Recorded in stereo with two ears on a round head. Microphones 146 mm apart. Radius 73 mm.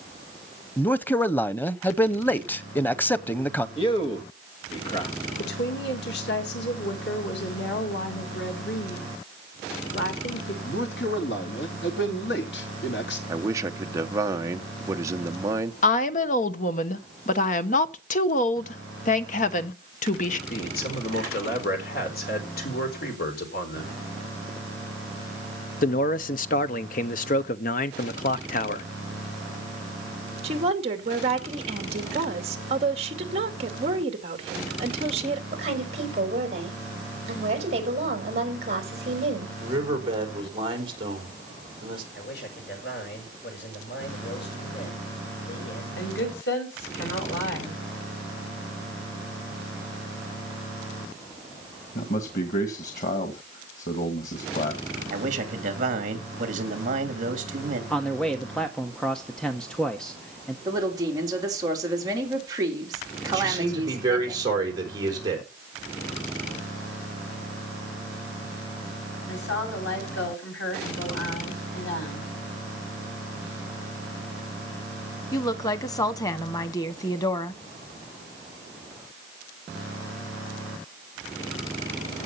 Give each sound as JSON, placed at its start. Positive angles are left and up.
{"t": 0.8, "sound": "a man speaking", "side_deg": 10, "distance_m": 0.7}
{"t": 3.8, "sound": "a man speaking", "side_deg": 35, "distance_m": 2.5}
{"t": 5.4, "sound": "a woman speaking", "side_deg": 75, "distance_m": 2.0}
{"t": 10.6, "sound": "a man speaking", "side_deg": 70, "distance_m": 3.5}
{"t": 13.3, "sound": "a man speaking", "side_deg": -20, "distance_m": 1.0}
{"t": 15.8, "sound": "a woman speaking", "side_deg": 50, "distance_m": 1.2}
{"t": 20.5, "sound": "a man speaking", "side_deg": 60, "distance_m": 4.0}
{"t": 25.8, "sound": "a man speaking", "side_deg": 50, "distance_m": 0.9}
{"t": 30.4, "sound": "a woman speaking", "side_deg": -35, "distance_m": 2.0}
{"t": 35.5, "sound": "a woman speaking", "side_deg": -40, "distance_m": 5.0}
{"t": 39.6, "sound": "a man speaking", "side_deg": -30, "distance_m": 4.0}
{"t": 42.1, "sound": "a man speaking", "side_deg": 70, "distance_m": 6.5}
{"t": 46.0, "sound": "a woman speaking", "side_deg": 80, "distance_m": 6.5}
{"t": 52.0, "sound": "a man speaking", "side_deg": 50, "distance_m": 2.0}
{"t": 55.1, "sound": "a man speaking", "side_deg": -45, "distance_m": 3.0}
{"t": 57.9, "sound": "a man speaking", "side_deg": 5, "distance_m": 1.0}
{"t": 60.6, "sound": "a woman speaking", "side_deg": -20, "distance_m": 3.5}
{"t": 63.3, "sound": "a man speaking", "side_deg": -25, "distance_m": 4.5}
{"t": 69.3, "sound": "a woman speaking", "side_deg": 80, "distance_m": 8.0}
{"t": 75.3, "sound": "a woman speaking", "side_deg": 20, "distance_m": 1.0}